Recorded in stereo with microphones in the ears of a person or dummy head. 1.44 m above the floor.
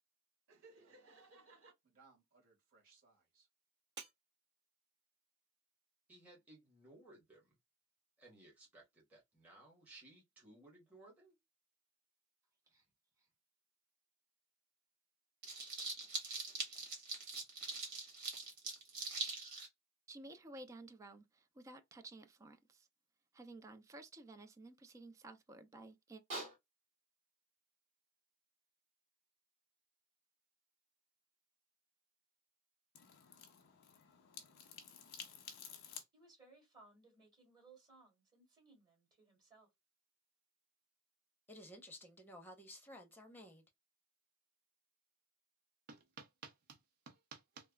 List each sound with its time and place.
0.5 s laughter: 65° right (ahead or behind), 1.3 m
1.8 s a man speaking: 45° right (ahead or behind), 1.9 m
4.0 s breaking glass: 25° right (ahead or behind), 1.0 m
6.1 s a man speaking: 5° right (ahead or behind), 1.4 m
12.4 s whispering: 15° right (ahead or behind), 1.6 m
15.4 s crumpling: 55° right (ahead or behind), 1.4 m
20.1 s a woman speaking: 15° right (ahead or behind), 0.5 m
26.3 s a pop: 40° right (ahead or behind), 1.4 m
33.0 s dripping: 60° left (ahead or behind), 0.6 m
36.1 s a woman speaking: 20° right (ahead or behind), 2 m
41.5 s a woman speaking: 15° left (ahead or behind), 0.9 m
45.9 s hammering: 55° right (ahead or behind), 0.7 m